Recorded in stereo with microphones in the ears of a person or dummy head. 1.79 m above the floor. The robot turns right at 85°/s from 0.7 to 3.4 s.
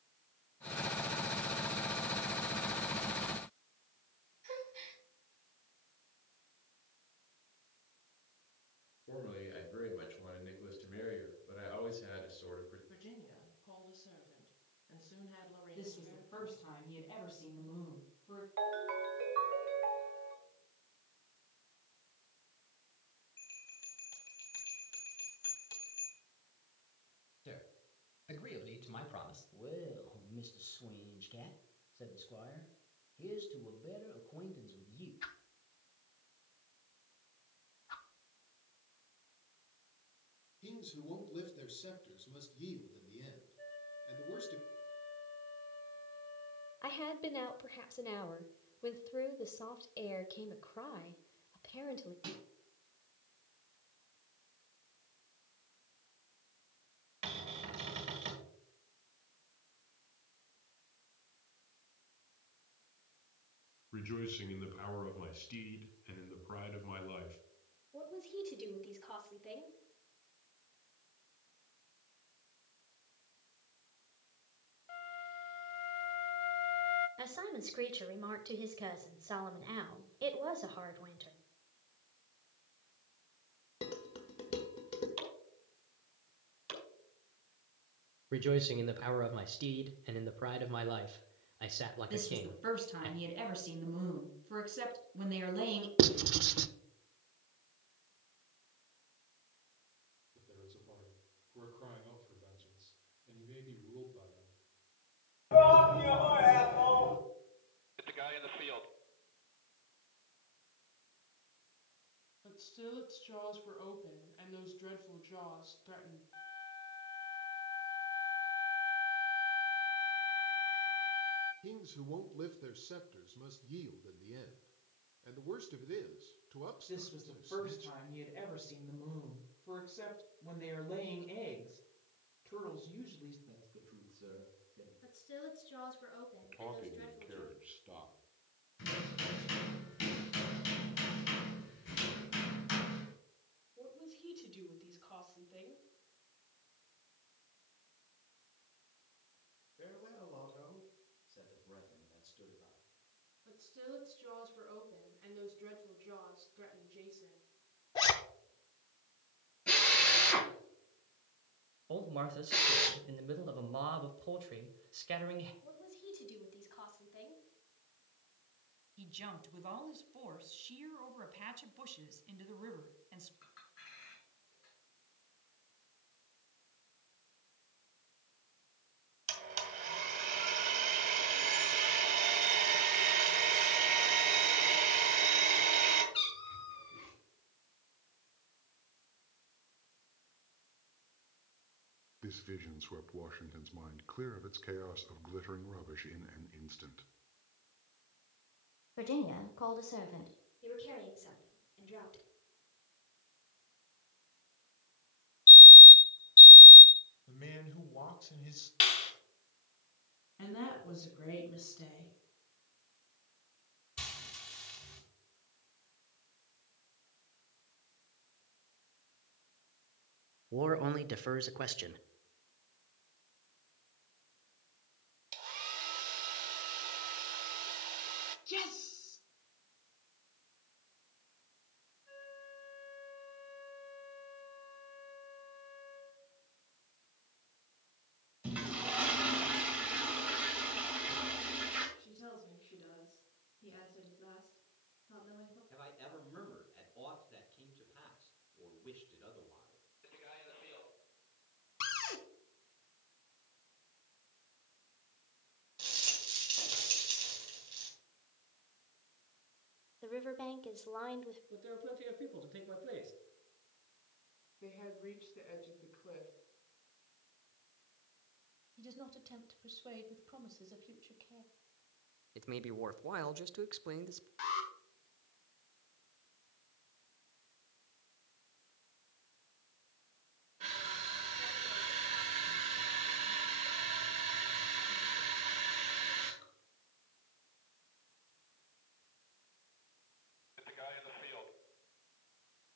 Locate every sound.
4.4 s a gasp: 40° right (ahead or behind), 2 m
9.1 s a man speaking: 65° left (ahead or behind), 4.5 m
12.9 s a woman speaking: 65° left (ahead or behind), 4 m
15.8 s a woman speaking: 25° left (ahead or behind), 3.5 m
18.6 s a ringtone: 60° right (ahead or behind), 2 m
23.4 s a bell: 15° left (ahead or behind), 2 m
27.4 s a man speaking: 35° left (ahead or behind), 1.5 m
29.5 s a man speaking: 15° left (ahead or behind), 1.7 m
35.2 s a whoosh: 20° left (ahead or behind), 0.6 m
40.6 s a man speaking: 35° left (ahead or behind), 4 m
43.6 s a flute: 15° left (ahead or behind), 2.5 m
46.8 s a woman speaking: 20° left (ahead or behind), 1.2 m
52.2 s a snare drum: 25° right (ahead or behind), 2.5 m
57.2 s a cupboard door: 35° right (ahead or behind), 2 m
63.9 s a man speaking: 50° left (ahead or behind), 2 m
67.9 s a woman speaking: centre (ahead or behind), 6 m
74.9 s a flute: 40° left (ahead or behind), 0.6 m
77.2 s a woman speaking: 25° right (ahead or behind), 1.3 m
83.8 s dishes clattering: 35° left (ahead or behind), 1.5 m
85.2 s chopping: 35° right (ahead or behind), 5.5 m
88.3 s a man speaking: 70° right (ahead or behind), 0.7 m
92.1 s a woman speaking: 50° right (ahead or behind), 3 m
96.0 s writing: 75° right (ahead or behind), 0.6 m
100.3 s a man speaking: 25° right (ahead or behind), 5.5 m
105.5 s a shout: 45° left (ahead or behind), 2 m
108.0 s a man speaking: 25° right (ahead or behind), 0.6 m
112.4 s a woman speaking: 25° left (ahead or behind), 2 m
116.3 s a flute: 20° left (ahead or behind), 0.6 m
121.6 s a man speaking: 70° right (ahead or behind), 0.6 m
126.9 s a woman speaking: 15° left (ahead or behind), 5 m
133.5 s a man speaking: 80° right, 3 m
135.0 s a woman speaking: 75° left (ahead or behind), 3 m
136.4 s a man speaking: 10° right (ahead or behind), 2.5 m
138.8 s hammering: 70° left (ahead or behind), 4.5 m
143.8 s a woman speaking: centre (ahead or behind), 5 m
149.8 s a man speaking: 40° left (ahead or behind), 5.5 m
153.4 s a woman speaking: 70° right (ahead or behind), 3.5 m
157.9 s a zipper: 20° left (ahead or behind), 0.5 m
159.7 s a drill: 5° left (ahead or behind), 4.5 m
161.9 s a man speaking: 70° right (ahead or behind), 1.0 m
165.6 s a woman speaking: 75° left (ahead or behind), 2.5 m
169.0 s a woman speaking: 40° right (ahead or behind), 1.6 m
173.4 s a clink: 80° left, 6 m
179.3 s a blender: 45° right (ahead or behind), 2 m
186.1 s a cat meowing: 35° left (ahead or behind), 2.5 m
192.2 s a man speaking: 15° right (ahead or behind), 0.6 m
199.0 s a woman speaking: 60° left (ahead or behind), 1.0 m
200.6 s a woman speaking: 40° left (ahead or behind), 5.5 m
205.5 s a fire alarm: 20° left (ahead or behind), 4 m
207.3 s a man speaking: 55° left (ahead or behind), 1.6 m
208.8 s a clap: 35° left (ahead or behind), 1.1 m
210.4 s a woman speaking: 75° left (ahead or behind), 3 m
214.0 s frying: 5° left (ahead or behind), 1.7 m
220.5 s a man speaking: 50° right (ahead or behind), 0.5 m
225.3 s a hair dryer: 50° right (ahead or behind), 0.8 m
228.5 s a woman speaking: 45° left (ahead or behind), 1.2 m
232.1 s a flute: centre (ahead or behind), 2.5 m
238.4 s a toilet flushing: 10° right (ahead or behind), 3 m
242.0 s a woman speaking: 30° left (ahead or behind), 6 m
245.7 s a man speaking: 10° left (ahead or behind), 4 m
250.0 s a man speaking: 50° left (ahead or behind), 4 m
251.8 s a cupboard door: 45° left (ahead or behind), 0.8 m
255.8 s a rattle: 30° right (ahead or behind), 4 m
260.0 s a woman speaking: 5° left (ahead or behind), 1.0 m
261.5 s a man speaking: 70° right (ahead or behind), 3.5 m
264.6 s a woman speaking: 45° left (ahead or behind), 3 m
268.8 s a woman speaking: 20° right (ahead or behind), 1.7 m
272.4 s a man speaking: 75° right (ahead or behind), 0.5 m
274.4 s an alarm: 60° left (ahead or behind), 1.7 m
280.6 s crushing: 40° right (ahead or behind), 2.0 m
286.4 s dripping: 55° left (ahead or behind), 3 m
290.6 s a man speaking: 15° left (ahead or behind), 1.8 m